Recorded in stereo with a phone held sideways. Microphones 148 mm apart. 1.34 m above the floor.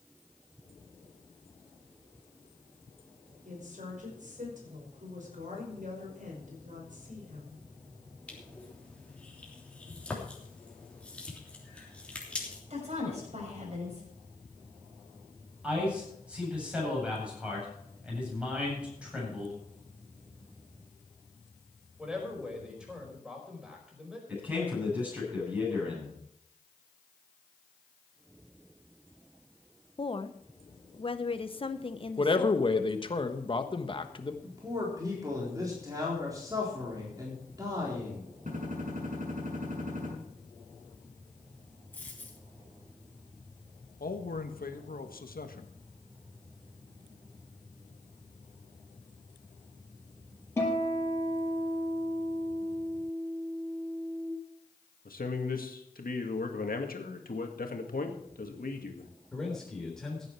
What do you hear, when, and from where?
3.5 s a woman speaking: 60° right (ahead or behind), 5.5 m
8.3 s crushing: 10° left (ahead or behind), 3.5 m
12.7 s a woman speaking: 50° right (ahead or behind), 6 m
15.6 s a man speaking: 10° right (ahead or behind), 8.5 m
22.0 s a man speaking: 5° right (ahead or behind), 5 m
24.3 s a man speaking: 10° right (ahead or behind), 9 m
30.0 s a woman speaking: 40° left (ahead or behind), 1.0 m
32.2 s a man speaking: 35° left (ahead or behind), 1.2 m
34.4 s a man speaking: 25° right (ahead or behind), 4 m
38.5 s a gunshot: 60° right (ahead or behind), 6 m
41.9 s a dropped coin: 10° left (ahead or behind), 4.5 m
44.0 s a man speaking: 85° left, 1.5 m
50.6 s a guitar: 15° left (ahead or behind), 5.5 m
55.0 s a man speaking: 80° left, 2 m
59.3 s a man speaking: 5° left (ahead or behind), 3.5 m